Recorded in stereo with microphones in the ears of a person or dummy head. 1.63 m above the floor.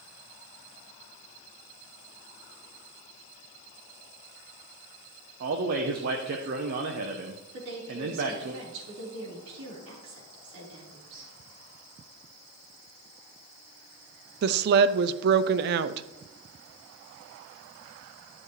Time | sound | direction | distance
5.4 | a man speaking | 50° right (ahead or behind) | 1.0 m
7.5 | a woman speaking | 80° right | 4.5 m
14.4 | a woman speaking | 55° right (ahead or behind) | 0.6 m